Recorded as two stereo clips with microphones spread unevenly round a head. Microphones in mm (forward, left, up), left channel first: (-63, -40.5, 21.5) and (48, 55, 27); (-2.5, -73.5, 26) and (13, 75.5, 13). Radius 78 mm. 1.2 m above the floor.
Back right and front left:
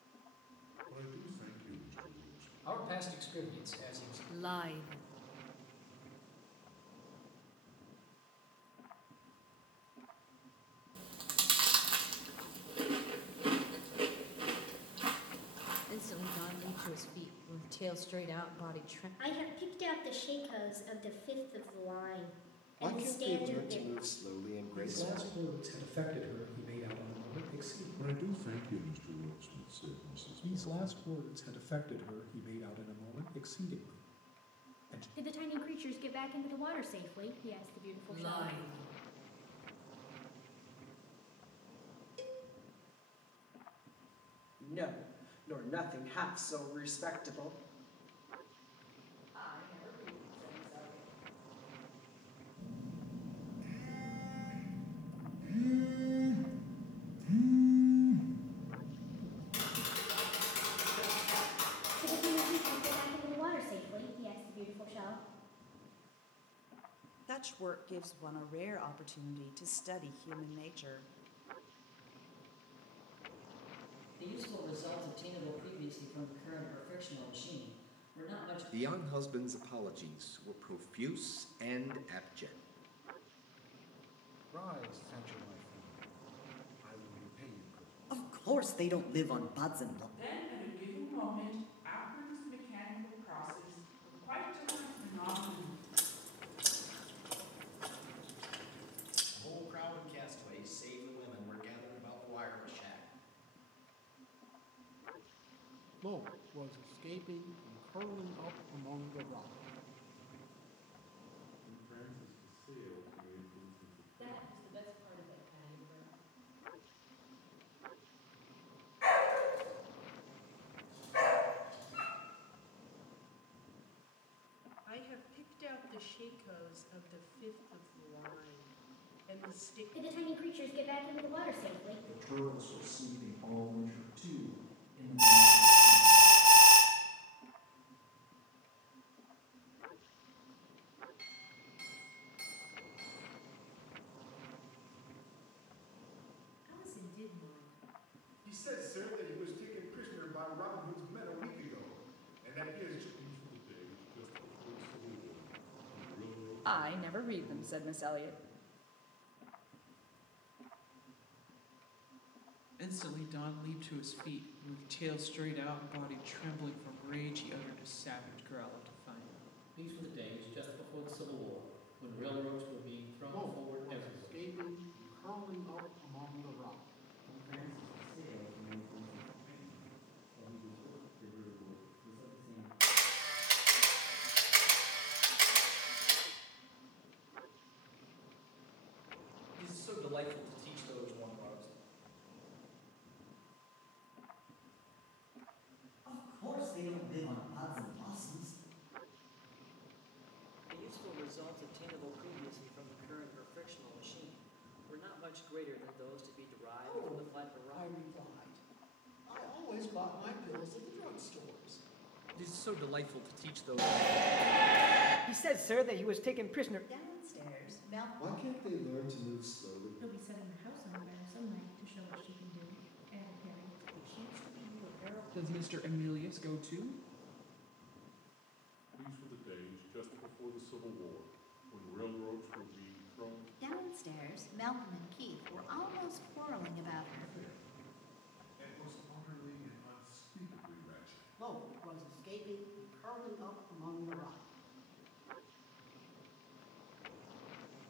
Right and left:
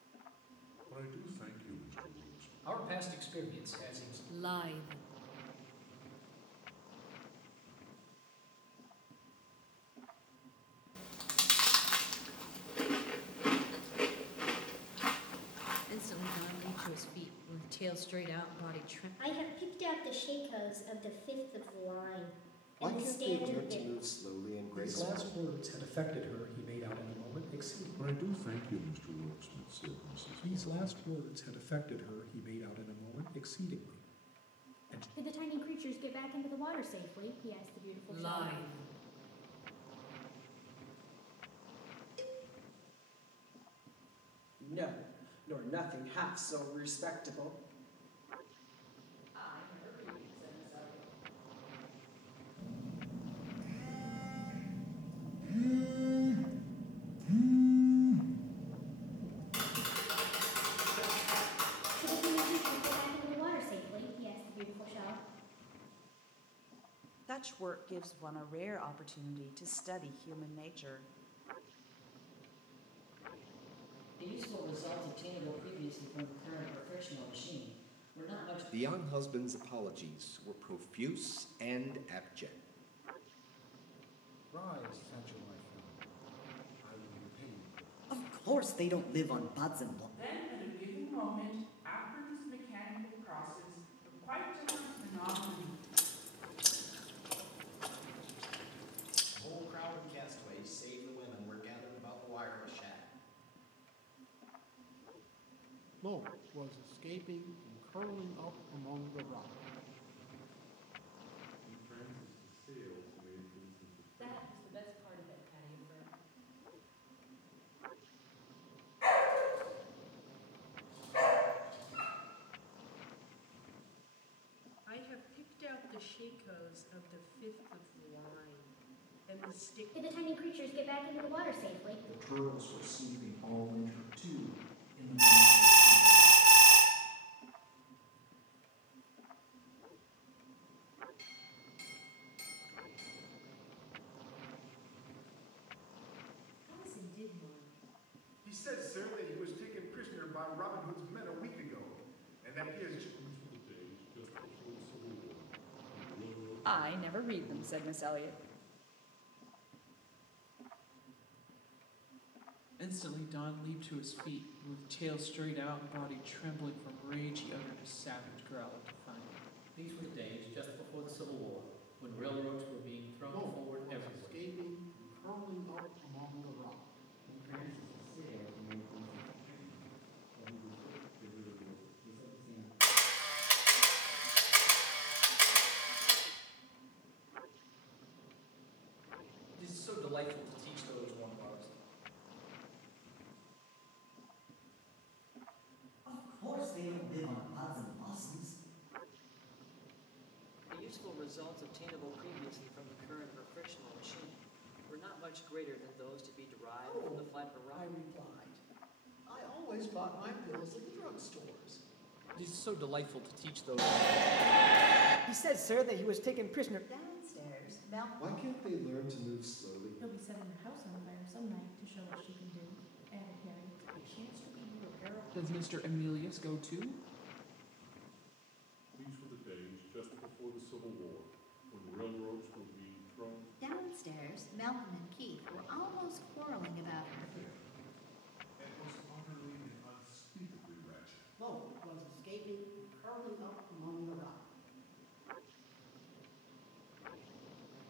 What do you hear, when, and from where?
0.9 s a man speaking: 25° left, 2.5 m
2.6 s a man speaking: 160° left, 2.5 m
4.3 s a woman speaking: 120° left, 0.5 m
10.9 s chewing: 10° right, 0.5 m
15.9 s a woman speaking: 70° right, 0.8 m
19.2 s a woman speaking: 145° right, 2 m
22.8 s a man speaking: 160° right, 1.1 m
24.7 s a man speaking: 25° left, 2.5 m
28.0 s a man speaking: 10° left, 2 m
30.4 s a man speaking: 70° right, 0.8 m
35.2 s a woman speaking: 165° right, 1.1 m
38.1 s a woman speaking: 40° left, 2 m
42.2 s a cowbell: 60° left, 0.8 m
44.6 s a woman speaking: 140° left, 1.9 m
49.3 s a woman speaking: 100° left, 2.5 m
52.6 s a phone buzzing: 30° left, 4 m
59.5 s tapping: 175° left, 5.5 m
62.0 s a woman speaking: 105° left, 2.5 m
67.3 s a woman speaking: straight behind, 0.6 m
74.2 s a man speaking: 145° right, 6.5 m
78.7 s a man speaking: 40° left, 0.7 m
84.5 s a man speaking: 40° right, 0.9 m
88.1 s a man speaking: 125° right, 0.9 m
90.2 s a woman speaking: 175° right, 3.5 m
94.7 s chewing: 20° right, 0.9 m
99.3 s a man speaking: 160° right, 4 m
106.0 s a man speaking: 70° left, 0.6 m
111.7 s a man speaking: 170° left, 3 m
114.2 s a woman speaking: 65° left, 5 m
119.0 s a dog barking: 150° right, 4 m
124.9 s a woman speaking: 110° right, 1.3 m
129.9 s a woman speaking: straight behind, 5 m
132.1 s a woman speaking: 85° left, 5 m
135.2 s an alarm: 100° left, 1.6 m
141.2 s a clink: 120° left, 4 m
146.7 s a woman speaking: 140° right, 5.5 m
148.4 s a man speaking: 60° left, 5.5 m
153.2 s a man speaking: 140° right, 2.5 m
156.7 s a woman speaking: 80° left, 0.7 m
162.8 s a woman speaking: 155° right, 1.2 m
169.8 s a man speaking: 65° left, 4.5 m
173.3 s a man speaking: 120° left, 2 m
177.3 s a man speaking: 105° left, 5.5 m
182.8 s a camera shutter: 5° left, 1.4 m
189.6 s a man speaking: 75° left, 3 m
196.1 s a man speaking: 145° left, 6 m
200.7 s a man speaking: straight ahead, 1.1 m
206.8 s a woman speaking: straight behind, 3 m
212.4 s a man speaking: 25° left, 0.6 m
213.8 s a shout: 75° left, 1.3 m
215.3 s a man speaking: 120° left, 0.6 m
216.9 s a woman speaking: 170° right, 2.5 m
218.2 s a man speaking: 170° left, 2 m
220.0 s a woman speaking: 20° left, 4 m
223.9 s a man speaking: 80° left, 3.5 m
225.3 s a woman speaking: straight ahead, 0.6 m
229.0 s a man speaking: 155° left, 4 m
233.6 s a woman speaking: 135° right, 1.2 m
237.2 s a man speaking: 175° left, 5.5 m
241.4 s a man speaking: 125° left, 4 m